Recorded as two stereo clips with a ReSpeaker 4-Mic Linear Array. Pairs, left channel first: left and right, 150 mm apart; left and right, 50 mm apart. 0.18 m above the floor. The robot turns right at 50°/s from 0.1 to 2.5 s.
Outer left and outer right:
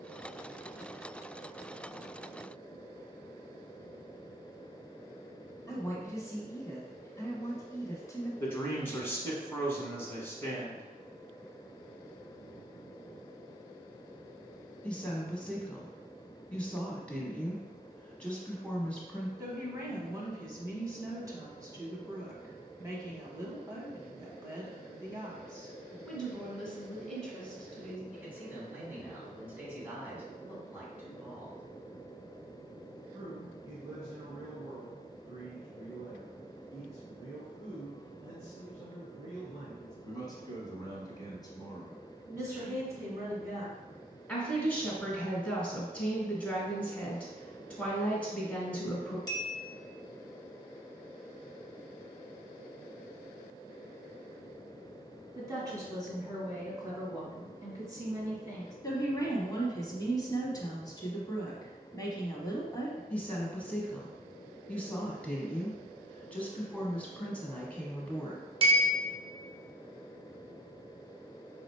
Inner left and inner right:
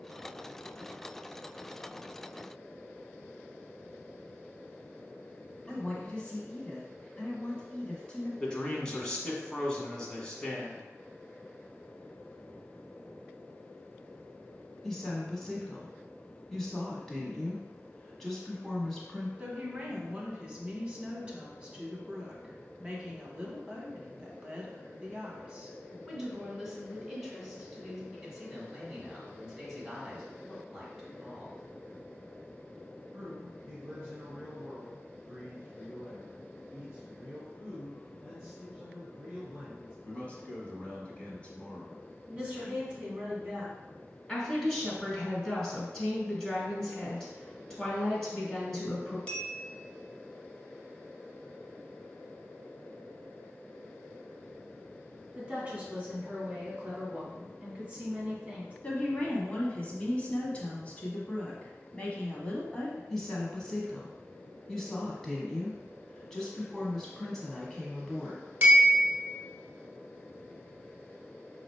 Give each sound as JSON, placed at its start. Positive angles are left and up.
{"t": 5.7, "sound": "a woman speaking", "side_deg": 20, "distance_m": 1.1}
{"t": 8.4, "sound": "a man speaking", "side_deg": 15, "distance_m": 1.2}
{"t": 14.8, "sound": "a woman speaking", "side_deg": 5, "distance_m": 1.1}
{"t": 19.4, "sound": "a woman speaking", "side_deg": -20, "distance_m": 1.1}
{"t": 26.1, "sound": "a woman speaking", "side_deg": -5, "distance_m": 1.4}
{"t": 28.1, "sound": "a man speaking", "side_deg": -10, "distance_m": 1.6}
{"t": 33.1, "sound": "a man speaking", "side_deg": -20, "distance_m": 1.8}
{"t": 40.0, "sound": "a man speaking", "side_deg": 25, "distance_m": 1.4}
{"t": 42.3, "sound": "a woman speaking", "side_deg": -20, "distance_m": 1.9}
{"t": 44.3, "sound": "a woman speaking", "side_deg": 5, "distance_m": 1.2}
{"t": 49.3, "sound": "a bell", "side_deg": 25, "distance_m": 1.0}
{"t": 55.4, "sound": "a woman speaking", "side_deg": -20, "distance_m": 1.7}
{"t": 58.8, "sound": "a woman speaking", "side_deg": 25, "distance_m": 1.0}
{"t": 63.1, "sound": "a woman speaking", "side_deg": 10, "distance_m": 1.2}
{"t": 68.6, "sound": "a bell", "side_deg": -35, "distance_m": 1.3}